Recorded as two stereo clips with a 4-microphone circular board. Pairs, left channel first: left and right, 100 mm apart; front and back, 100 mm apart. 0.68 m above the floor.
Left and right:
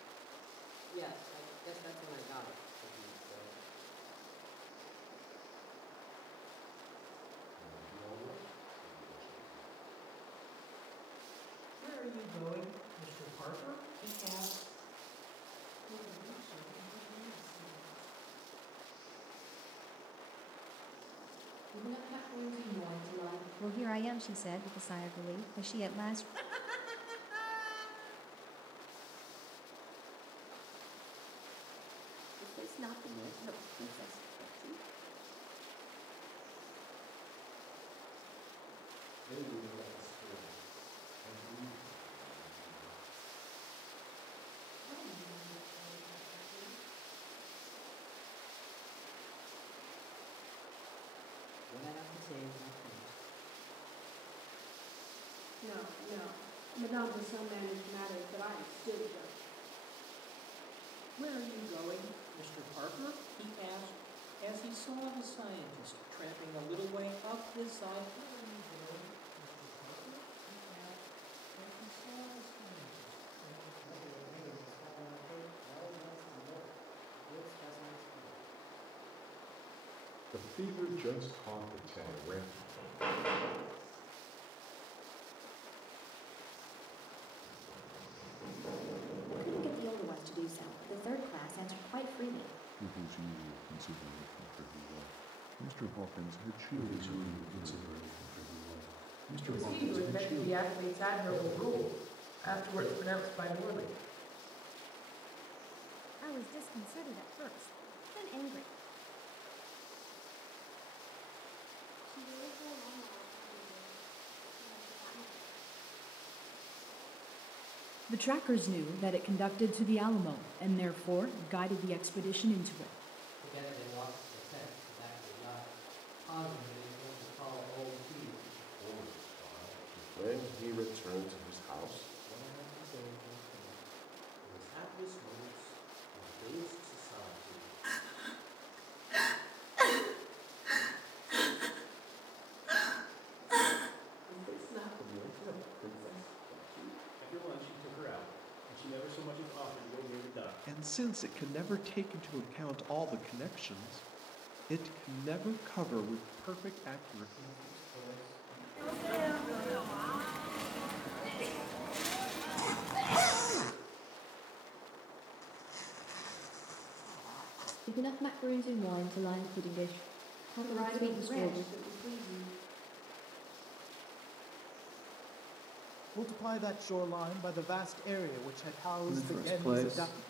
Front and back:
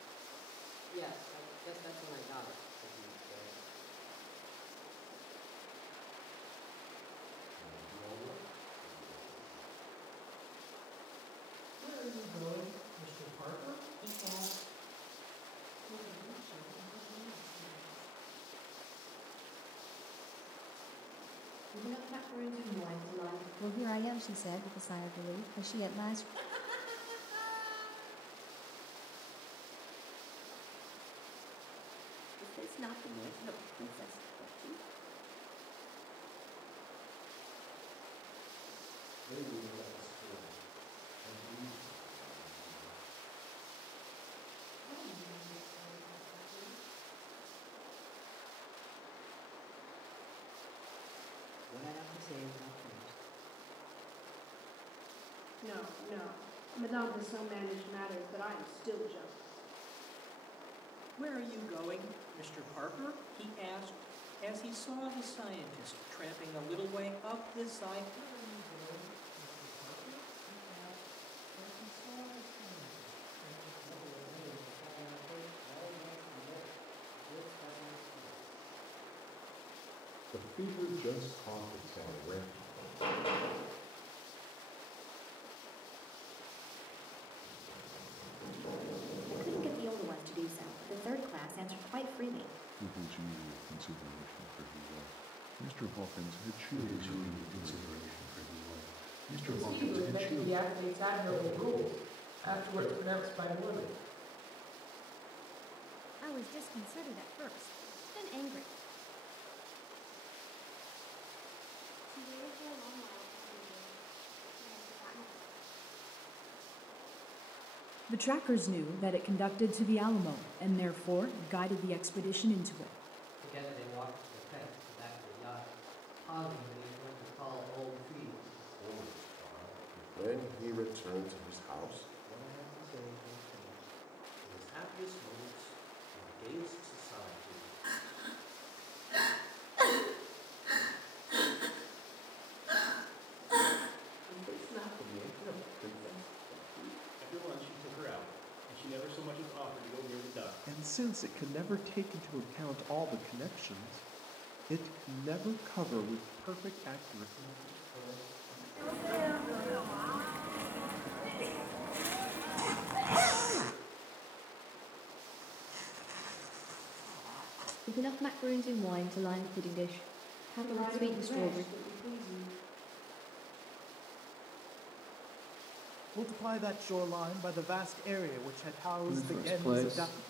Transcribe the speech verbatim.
Yes, I guess that's when I got it. Where are you going, Mister Parker? Is that... Well, here I am, she said, with a sigh of relief, as she at last... Is this not the noise of Princess Betty? Maybe we let us go. What I have to say is not finished. No, no. Madame does so manage matters that I am still judged. Where are you going, Mister Parker? He asked, as he saw the scientist tramping a little way up his side. Where are you going, Mister Parker? He asked, as he saw the scientist tramping a little way up his side. The fever just caught the town rampant. I couldn't get the older ones to do so, but the third class answered quite freely. With its usual consideration for the one, Mister Hawkins had cheered his usual consideration for the one. Mister Hawkins had meant to deactivate admirable rules, afterwards pronounced by Morley. I was disconcerted at first, then angry. She waited for a long while The trackers knew that it conducted to the Alamo, and therefore guided the expedition into it. Together they walked to the fence to the back of the yacht, pausing in front of the tall old tree. When he returned to his house, what I have to say is his happiest moments in the days of society. After lunch, she took her out, and she never so much as offered to go near the duck. And since it can never take into account all the connections, it can never cover with perfect accuracy. With enough macaroons and wine to line the pudding dish, have a little sweet and strawberry. Multiply that shoreline by the vast area which had housed the ends of that.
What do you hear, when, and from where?
0.9 s a man speaking: 45° left, 2 m
7.6 s a man speaking: 125° right, 3.5 m
11.8 s a man speaking: 160° left, 7 m
14.1 s crumpling: 130° right, 4 m
15.9 s a woman speaking: 50° right, 8.5 m
21.7 s a woman speaking: 70° right, 5 m
23.6 s a woman speaking: 10° left, 0.7 m
26.3 s laughter: 175° right, 2.5 m
32.4 s a man speaking: 60° right, 1.3 m
39.3 s a man speaking: 30° left, 6.5 m
44.8 s a woman speaking: 40° right, 7 m
51.7 s a man speaking: 120° left, 1.2 m
55.6 s a woman speaking: 100° right, 1.6 m
61.2 s a man speaking: 90° right, 1.7 m
68.1 s a man speaking: 65° left, 8 m
73.8 s a man speaking: 40° left, 4 m
80.3 s a man speaking: 20° right, 1.6 m
82.5 s hammering: 10° left, 8 m
89.3 s a woman speaking: 115° left, 1.6 m
92.8 s a man speaking: 105° right, 0.6 m
96.7 s a man speaking: 105° right, 2.0 m
99.5 s a woman speaking: 135° left, 7.5 m
106.2 s a woman speaking: 80° left, 0.8 m
112.1 s a woman speaking: 55° left, 1.9 m
118.1 s a woman speaking: 35° left, 0.7 m
123.4 s a man speaking: 70° left, 3 m
128.8 s a man speaking: 115° left, 3.5 m
130.2 s a man speaking: 140° right, 1.2 m
132.3 s a man speaking: 120° right, 1.8 m
134.4 s a man speaking: 80° right, 2.5 m
137.8 s crying: 175° left, 1.3 m
144.3 s a man speaking: 65° right, 2.0 m
147.2 s a man speaking: 115° left, 1.8 m
150.7 s a man speaking: 165° left, 0.8 m
157.4 s a man speaking: 50° left, 4 m
158.8 s a sneeze: 170° left, 0.5 m
162.6 s a zipper: 130° left, 0.7 m
167.9 s a woman speaking: 80° left, 0.7 m
170.6 s a woman speaking: 15° left, 2.0 m
176.2 s a man speaking: 125° left, 0.8 m
179.1 s a man speaking: 140° right, 1.0 m